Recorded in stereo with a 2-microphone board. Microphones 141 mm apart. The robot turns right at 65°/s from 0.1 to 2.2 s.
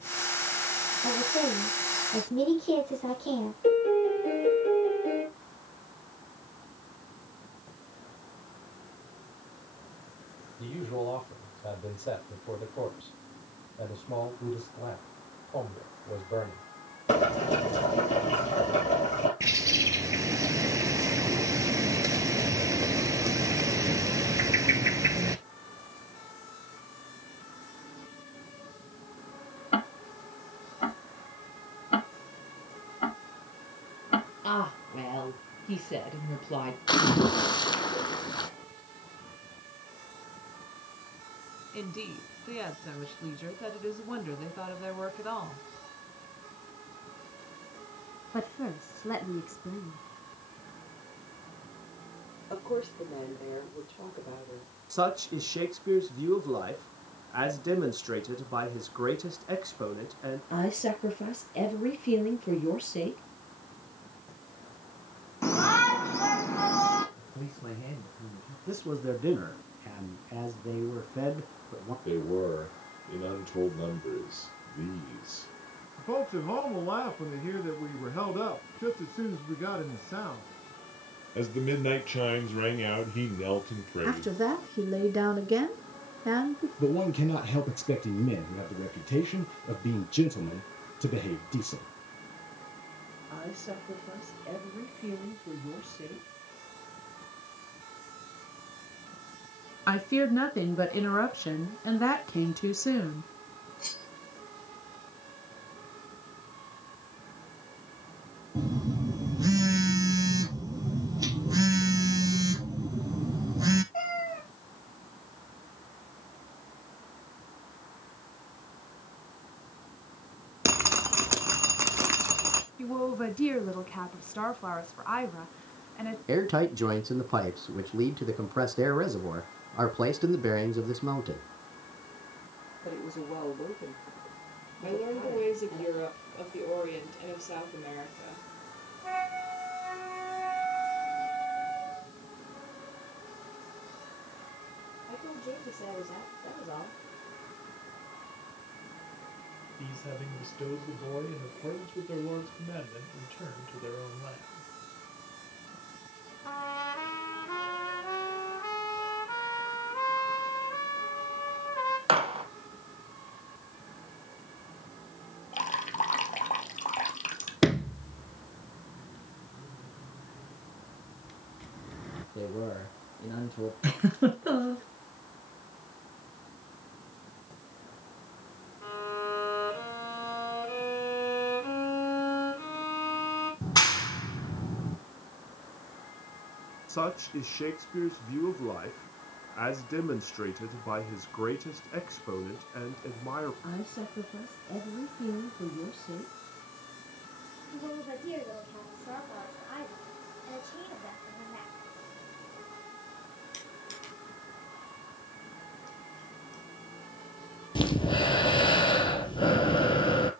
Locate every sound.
1.0 s a woman speaking: 60° left, 6 m; by 3.5 s 135° left, 6 m
3.6 s a piano: 65° left (ahead or behind), 3.5 m
10.6 s a man speaking: 45° left (ahead or behind), 7 m
17.1 s boiling: 55° left (ahead or behind), 6 m
19.4 s a bird: 25° right (ahead or behind), 0.6 m
29.7 s ticking: 45° left (ahead or behind), 0.8 m
34.4 s a woman speaking: 65° left (ahead or behind), 3.5 m
36.9 s a splash: 30° left (ahead or behind), 0.6 m
41.7 s a woman speaking: 5° left (ahead or behind), 1.7 m
48.3 s a woman speaking: 20° left (ahead or behind), 1.1 m
52.5 s a woman speaking: 40° left (ahead or behind), 7 m
54.9 s a man speaking: 30° right (ahead or behind), 1.4 m
60.5 s a woman speaking: 60° left (ahead or behind), 3.5 m
65.4 s a shout: 20° left (ahead or behind), 1.3 m
67.2 s a man speaking: 35° left (ahead or behind), 2 m
68.7 s a man speaking: 20° right (ahead or behind), 1.4 m
72.0 s a man speaking: 70° left (ahead or behind), 4.5 m
76.0 s a man speaking: 15° left (ahead or behind), 1.2 m
81.3 s a man speaking: 60° left (ahead or behind), 2.5 m
84.0 s a woman speaking: 25° right (ahead or behind), 1.8 m
86.8 s a man speaking: 45° left (ahead or behind), 2 m
93.3 s a woman speaking: 20° right (ahead or behind), 3 m
99.9 s a woman speaking: 20° left (ahead or behind), 1.1 m
103.8 s cutlery clinking: 80° left, 4.5 m
108.5 s a phone buzzing: 25° right (ahead or behind), 0.8 m
113.9 s a cat meowing: 75° left (ahead or behind), 2.5 m
120.7 s dripping: 20° right (ahead or behind), 0.7 m
122.8 s a woman speaking: 10° left (ahead or behind), 1.2 m
126.3 s a man speaking: 25° right (ahead or behind), 1.3 m
132.8 s a woman speaking: 45° left (ahead or behind), 6.5 m
134.8 s a woman speaking: 55° left (ahead or behind), 4 m
139.0 s a flute: 5° right (ahead or behind), 1.2 m
145.1 s a woman speaking: 40° left (ahead or behind), 5 m
149.8 s a man speaking: 10° left (ahead or behind), 3 m
156.4 s a trumpet: 25° left (ahead or behind), 1.2 m
162.1 s a gunshot: 45° right (ahead or behind), 1.0 m
165.5 s dripping: 65° left (ahead or behind), 0.9 m
167.6 s a sliding door: centre (ahead or behind), 0.6 m
172.3 s a man speaking: 35° left (ahead or behind), 1.4 m
173.8 s a giggle: 15° right (ahead or behind), 2 m
178.8 s a violin: 20° left (ahead or behind), 1.7 m
183.6 s a clap: 30° left (ahead or behind), 1.1 m
186.9 s a man speaking: 20° left (ahead or behind), 1.1 m
193.6 s a woman speaking: 30° left (ahead or behind), 1.3 m
197.7 s a woman speaking: 15° left (ahead or behind), 4 m
203.5 s crushing: 60° left (ahead or behind), 3 m
207.8 s breathing: 35° left (ahead or behind), 0.8 m